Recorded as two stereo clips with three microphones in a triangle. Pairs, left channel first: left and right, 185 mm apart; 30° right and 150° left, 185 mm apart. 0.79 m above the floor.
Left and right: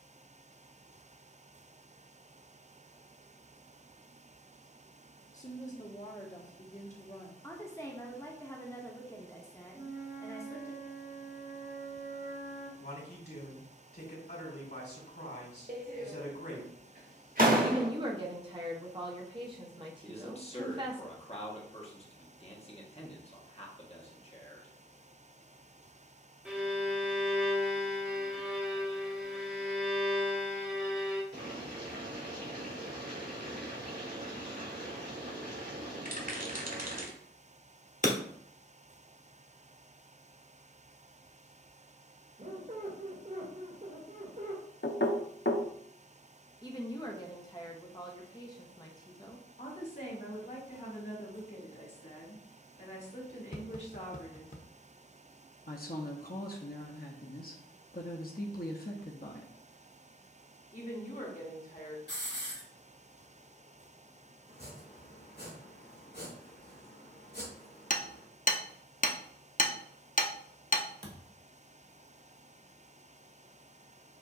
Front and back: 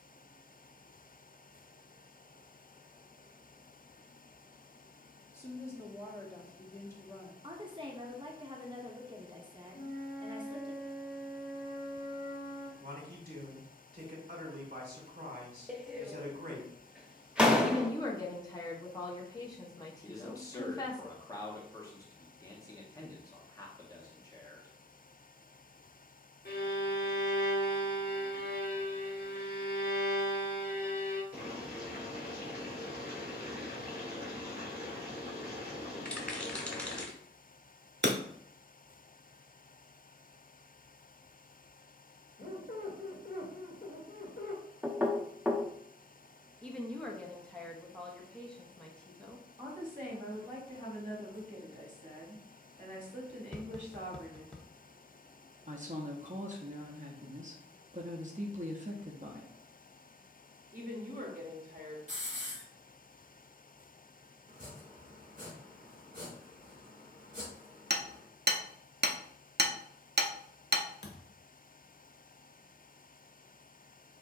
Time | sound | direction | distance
5.3 | a woman speaking | 45° left | 1.3 m
7.4 | a woman speaking | 140° left | 1.0 m
9.7 | a flute | 40° right | 1.8 m
12.8 | a man speaking | 115° left | 2 m
15.7 | a door slam | 125° right | 0.9 m
17.6 | a woman speaking | 75° right | 1.0 m
20.0 | a man speaking | 40° left | 1.2 m
26.4 | a violin | 5° right | 0.9 m
31.3 | boiling | 65° right | 3 m
36.0 | a rattle | 115° right | 1.2 m
38.0 | breaking glass | 135° left | 0.9 m
42.4 | a squeak | 50° right | 2 m
44.8 | knocking | 70° left | 0.6 m
46.6 | a woman speaking | 50° left | 0.8 m
49.6 | a woman speaking | 105° left | 2.5 m
53.5 | tapping | 55° left | 0.6 m
55.7 | a woman speaking | 110° left | 0.7 m
60.7 | a woman speaking | 120° left | 1.2 m
62.1 | a hiss | 105° left | 1.4 m
64.5 | chopping | 115° left | 1.8 m
67.9 | hammering | 130° left | 0.5 m
71.0 | a thud | 55° right | 1.2 m